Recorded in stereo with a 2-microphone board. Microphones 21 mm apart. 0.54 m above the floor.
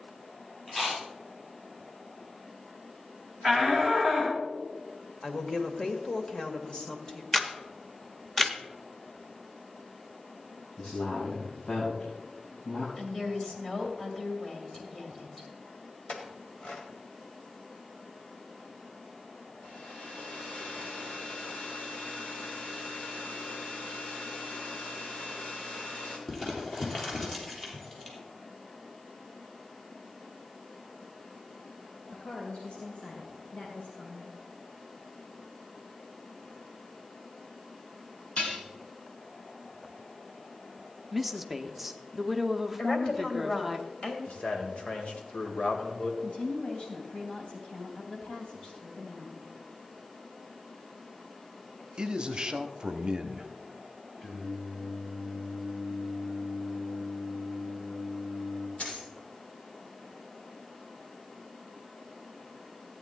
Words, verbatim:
I will give a faithful account of the sum to you. It's louder, felt, marked. And there is no other way to get it. A car was just inside. That was fun. Missus Bates, the widow of a former vicar of High... Is that entrenched through Robin Hood? Continuation of Fremont's account of the passage through the mountain. It is a shop for men.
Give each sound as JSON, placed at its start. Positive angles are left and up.
{"t": 0.7, "sound": "chewing", "side_deg": 15, "distance_m": 4.0}
{"t": 3.4, "sound": "a shout", "side_deg": 20, "distance_m": 2.5}
{"t": 5.2, "sound": "a woman speaking", "side_deg": 35, "distance_m": 1.6}
{"t": 7.3, "sound": "a camera shutter", "side_deg": 15, "distance_m": 1.1}
{"t": 10.8, "sound": "a man speaking", "side_deg": 65, "distance_m": 3.5}
{"t": 13.0, "sound": "a woman speaking", "side_deg": 30, "distance_m": 2.0}
{"t": 16.1, "sound": "a clink", "side_deg": 60, "distance_m": 1.8}
{"t": 19.6, "sound": "a hair dryer", "side_deg": 80, "distance_m": 4.0}
{"t": 26.3, "sound": "crumpling", "side_deg": 15, "distance_m": 3.0}
{"t": 32.1, "sound": "a woman speaking", "side_deg": 55, "distance_m": 2.0}
{"t": 38.4, "sound": "dishes clattering", "side_deg": 75, "distance_m": 4.0}
{"t": 41.1, "sound": "a woman speaking", "side_deg": -10, "distance_m": 0.8}
{"t": 42.8, "sound": "a woman speaking", "side_deg": 45, "distance_m": 2.5}
{"t": 44.3, "sound": "a man speaking", "side_deg": 65, "distance_m": 2.0}
{"t": 46.2, "sound": "a woman speaking", "side_deg": 55, "distance_m": 3.0}
{"t": 52.0, "sound": "a man speaking", "side_deg": -40, "distance_m": 0.8}
{"t": 54.2, "sound": "singing", "side_deg": 30, "distance_m": 2.0}
{"t": 58.8, "sound": "a dropped coin", "side_deg": 70, "distance_m": 6.0}